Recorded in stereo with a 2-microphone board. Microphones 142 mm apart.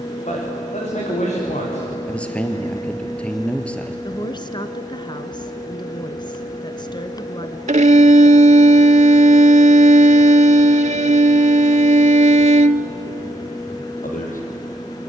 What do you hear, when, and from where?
0.2 s a man speaking: 55° left (ahead or behind), 8 m
2.1 s a man speaking: 10° left (ahead or behind), 2 m
4.0 s a woman speaking: 35° left (ahead or behind), 1.4 m
7.7 s a violin: 55° right (ahead or behind), 0.7 m
14.0 s a man speaking: 70° left (ahead or behind), 5 m